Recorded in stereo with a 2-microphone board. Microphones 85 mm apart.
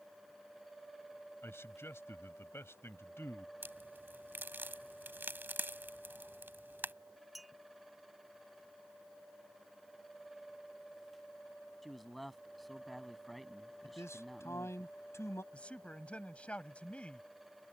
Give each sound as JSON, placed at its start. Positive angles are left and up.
{"t": 1.4, "sound": "a man speaking", "side_deg": 30}
{"t": 3.6, "sound": "a crack", "side_deg": -25}
{"t": 7.3, "sound": "a clink", "side_deg": 0}
{"t": 11.8, "sound": "a man speaking", "side_deg": 0}
{"t": 13.8, "sound": "a man speaking", "side_deg": 35}
{"t": 15.5, "sound": "a woman speaking", "side_deg": 15}